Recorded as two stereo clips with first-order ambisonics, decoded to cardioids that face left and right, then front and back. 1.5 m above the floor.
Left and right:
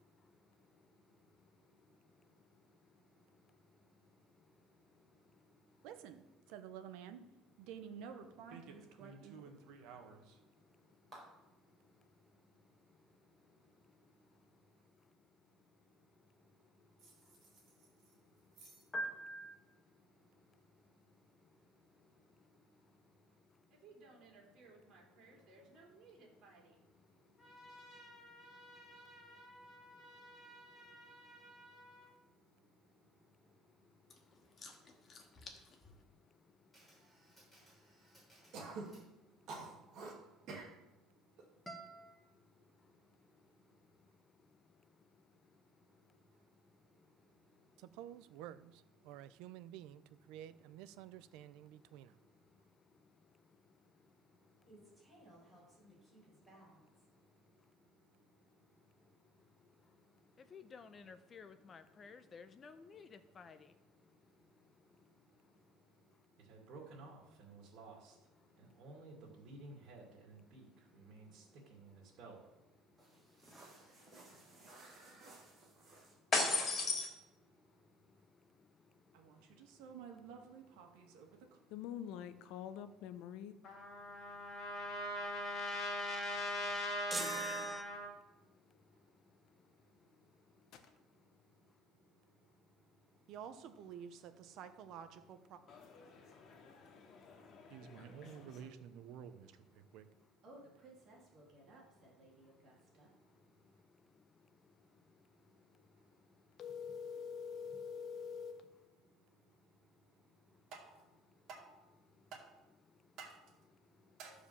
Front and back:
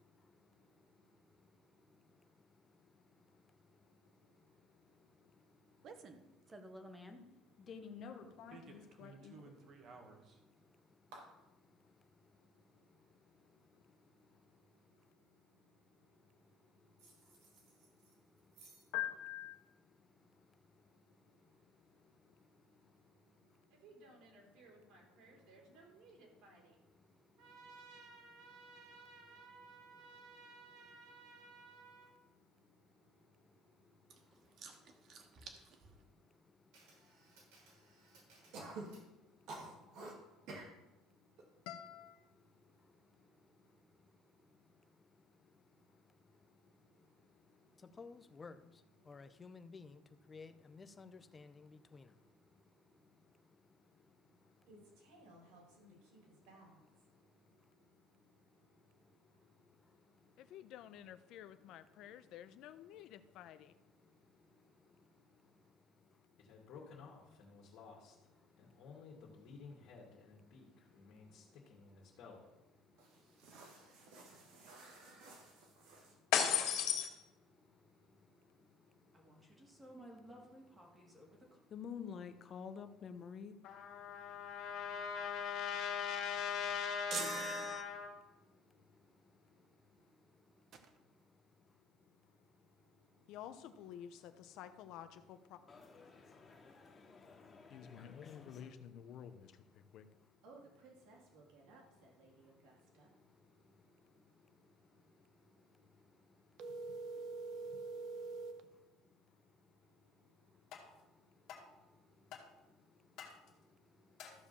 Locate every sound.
5.8 s a woman speaking: 125° right, 1.1 m; by 9.5 s 40° right, 1.9 m
8.5 s a man speaking: 125° right, 1.9 m
11.1 s a clap: 175° right, 4.5 m
17.0 s keys jangling: 145° right, 4 m
18.9 s a piano: 15° left, 1.1 m
23.7 s a woman speaking: 145° right, 3.5 m
27.4 s a trumpet: 160° left, 1.6 m
34.1 s chewing: 145° left, 1.2 m
36.7 s a camera shutter: 175° left, 6.5 m
38.5 s throat clearing: 140° right, 2.5 m
41.7 s a guitar: 5° left, 1.2 m
47.8 s a man speaking: 75° right, 0.5 m
54.7 s a woman speaking: 175° right, 7 m
60.4 s a woman speaking: 30° left, 0.6 m
66.4 s a man speaking: 45° right, 2.5 m
73.0 s footsteps: 175° right, 3.5 m; by 76.1 s 155° right, 5.5 m
76.3 s breaking glass: 25° left, 2.0 m
79.1 s a woman speaking: 100° right, 2 m
81.7 s a woman speaking: 65° left, 0.8 m
83.6 s a trumpet: 35° left, 2.5 m
87.1 s a chime: 165° right, 0.6 m
90.7 s a gunshot: 130° left, 0.9 m
93.3 s a woman speaking: 40° right, 0.9 m
95.7 s a dropped coin: 65° left, 1.2 m
97.7 s a man speaking: 50° right, 0.9 m
100.4 s a woman speaking: 150° right, 3 m
106.6 s a phone ringing: 140° left, 0.7 m
110.7 s tapping: 40° right, 2 m